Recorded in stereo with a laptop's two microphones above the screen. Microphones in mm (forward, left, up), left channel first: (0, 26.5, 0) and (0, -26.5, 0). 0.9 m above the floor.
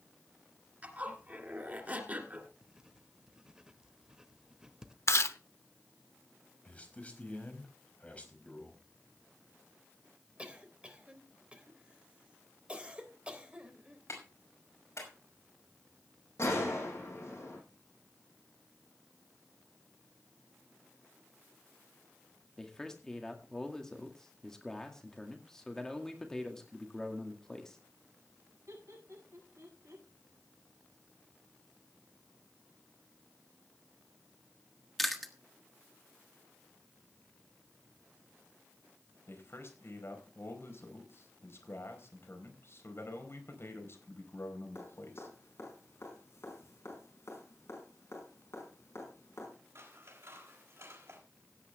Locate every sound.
0.8 s a zipper: 30° right (ahead or behind), 1.7 m
2.6 s writing: 15° right (ahead or behind), 1.0 m
5.1 s chewing: 60° left (ahead or behind), 0.8 m
6.7 s a man speaking: 25° left (ahead or behind), 4.5 m
10.4 s a cough: 20° right (ahead or behind), 3 m
14.1 s a clap: 55° left (ahead or behind), 5.5 m
16.4 s a gunshot: 55° left (ahead or behind), 9 m
22.6 s a man speaking: 10° left (ahead or behind), 2.0 m
28.7 s laughter: 65° right (ahead or behind), 7 m
35.0 s chewing: centre (ahead or behind), 1.1 m
39.3 s a man speaking: 50° left (ahead or behind), 4 m
44.8 s dripping: 55° left (ahead or behind), 5.5 m
49.8 s scissors: 60° right (ahead or behind), 4 m